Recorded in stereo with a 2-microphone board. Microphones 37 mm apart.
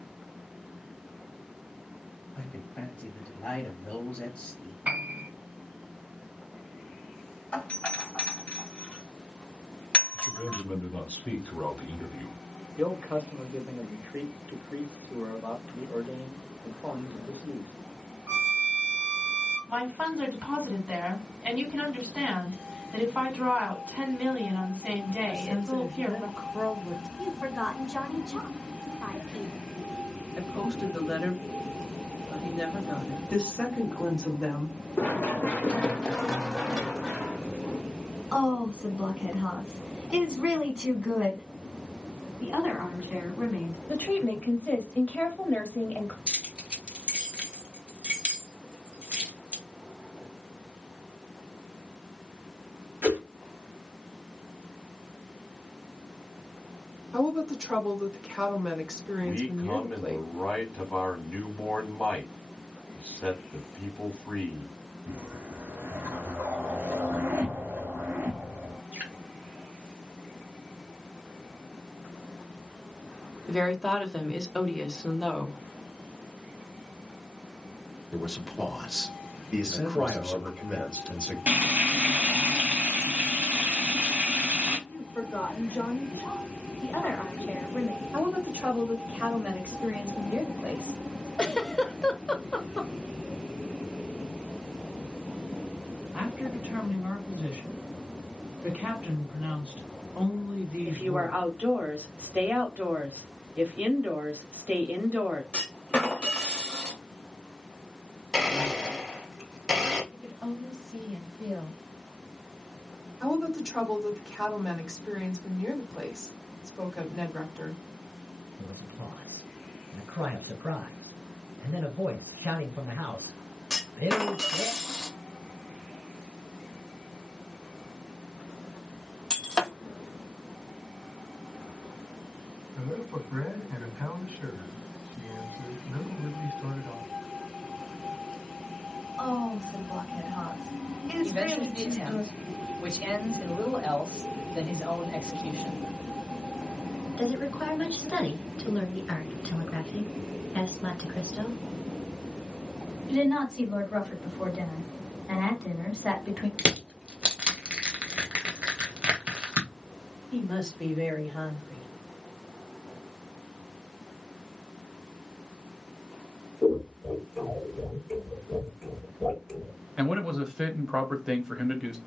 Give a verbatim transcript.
I can fancy the delight of those at sea. Mister Benjamin did not speak throughout the interview. The old custom of giving a retreat to priests who are about to be ordained conforms to this lease. My funds are deposited there, and you can understand that if I draw out ten million on the same day, it will appear McCrover. You've forgotten Johnny Chop, cried Peter. I posted the letter, but he never got it. This second glimpse of them. Oh, said Blockhead Haas, it is really too good. The other armchair remained. The treatment consists in careful nursing and... How about the trouble that the cattlemen experienced in your place? We come in the right of our newborn might to set the people free. The very thought of them is odious and low. There was applause. The ascent was, however, commenced and sig- You've forgotten Johnny Chop. The other armchair remained. How about the trouble that the cattlemen experienced when near the place? After determining our position, the captain pronounced only these If you words. Are outdoors, stay outdoors. If indoors, stay indoors. You can only see and feel. How about the trouble that the cattlemen experienced when near the place? Spoke out Ned Rector. There was applause, and a cry of surprise, and then a voice shouting from the house, Bill Pitt! A loaf of bread and a pound of sugar, she answered. Little Libby started off. Oh, said Blockhead Haas, it is really too good. Which ends in little else than his own execution. Does it require much study to learn the art of telegraphy? Asked Monte Cristo. You did not see Lord Rufford before dinner, and at dinner sat between... He must be very hungry. And when it was a fit and proper thing for him to do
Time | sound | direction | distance
2.4 | a man speaking | 35° left (ahead or behind) | 1.8 m
4.8 | a piano | 45° right (ahead or behind) | 1.6 m
7.5 | a doorbell | 35° left (ahead or behind) | 1.5 m
10.1 | a man speaking | 25° left (ahead or behind) | 1.5 m
12.8 | a man speaking | 35° right (ahead or behind) | 1.0 m
18.3 | a violin | 60° right (ahead or behind) | 1.0 m
19.7 | a woman speaking | 25° right (ahead or behind) | 2 m
25.3 | a woman speaking | 5° right (ahead or behind) | 1.6 m
27.2 | a woman speaking | 5° left (ahead or behind) | 1.0 m
30.4 | a woman speaking | 10° right (ahead or behind) | 1.2 m
33.3 | a woman speaking | 15° left (ahead or behind) | 1.5 m
35.0 | running footsteps | 60° left (ahead or behind) | 1.0 m
38.3 | a woman speaking | 25° right (ahead or behind) | 1.1 m
42.4 | a woman speaking | 30° right (ahead or behind) | 2 m
43.9 | a woman speaking | 45° left (ahead or behind) | 1.4 m
46.3 | keys jangling | 30° right (ahead or behind) | 1.1 m
53.0 | a whoosh | 60° right (ahead or behind) | 1.0 m
57.1 | a woman speaking | 20° right (ahead or behind) | 0.9 m
59.2 | a man speaking | 30° left (ahead or behind) | 1.7 m
65.1 | a whoosh | 70° right (ahead or behind) | 1.0 m
68.9 | dripping | 40° right (ahead or behind) | 1.9 m
73.5 | a woman speaking | 15° left (ahead or behind) | 0.9 m
78.1 | a man speaking | centre (ahead or behind) | 1.1 m
79.5 | a man speaking | 25° right (ahead or behind) | 1.5 m
81.5 | frying | 40° right (ahead or behind) | 1.7 m
84.9 | a woman speaking | 45° left (ahead or behind) | 1.2 m
86.8 | a woman speaking | 45° left (ahead or behind) | 1.4 m
88.1 | a woman speaking | 35° right (ahead or behind) | 1.4 m
91.4 | a giggle | 20° left (ahead or behind) | 0.7 m
96.1 | a man speaking | 30° right (ahead or behind) | 2 m
100.8 | a woman speaking | 45° right (ahead or behind) | 1.4 m
105.5 | a clunk | 30° left (ahead or behind) | 1.4 m
108.3 | a blender | 10° right (ahead or behind) | 1.2 m
110.1 | a woman speaking | 10° right (ahead or behind) | 1.8 m
113.2 | a woman speaking | centre (ahead or behind) | 1.6 m
118.6 | a man speaking | 55° right (ahead or behind) | 1.5 m
123.7 | a clunk | 15° right (ahead or behind) | 0.6 m
129.3 | breaking glass | 20° left (ahead or behind) | 1.0 m
132.8 | a man speaking | 30° right (ahead or behind) | 2.0 m
139.2 | a woman speaking | 10° right (ahead or behind) | 2.0 m
141.2 | a man speaking | 25° right (ahead or behind) | 2.0 m
147.2 | a woman speaking | 30° left (ahead or behind) | 1.6 m
153.1 | a woman speaking | 15° right (ahead or behind) | 2.0 m
156.6 | crushing | 30° right (ahead or behind) | 0.9 m
160.3 | a woman speaking | 15° left (ahead or behind) | 1.5 m
166.6 | scissors | 10° left (ahead or behind) | 1.3 m
170.0 | a man speaking | 15° right (ahead or behind) | 0.9 m